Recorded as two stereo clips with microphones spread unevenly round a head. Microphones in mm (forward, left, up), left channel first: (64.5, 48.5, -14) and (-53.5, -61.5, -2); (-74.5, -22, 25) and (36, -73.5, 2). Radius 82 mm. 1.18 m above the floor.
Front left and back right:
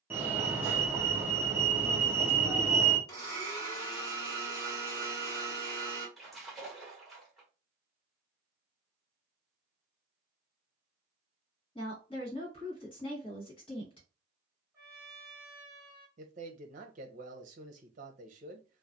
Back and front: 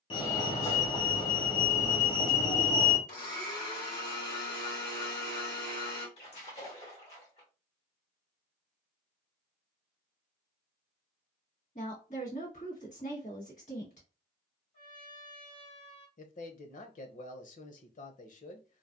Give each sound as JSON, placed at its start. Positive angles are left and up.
{"t": 0.1, "sound": "a fire alarm", "azimuth_deg": 145, "distance_m": 1.0}
{"t": 3.1, "sound": "a blender", "azimuth_deg": 115, "distance_m": 2.0}
{"t": 6.2, "sound": "a splash", "azimuth_deg": 135, "distance_m": 1.2}
{"t": 11.8, "sound": "a woman speaking", "azimuth_deg": 105, "distance_m": 1.7}
{"t": 14.7, "sound": "a trumpet", "azimuth_deg": 155, "distance_m": 1.9}
{"t": 16.2, "sound": "a man speaking", "azimuth_deg": 175, "distance_m": 0.8}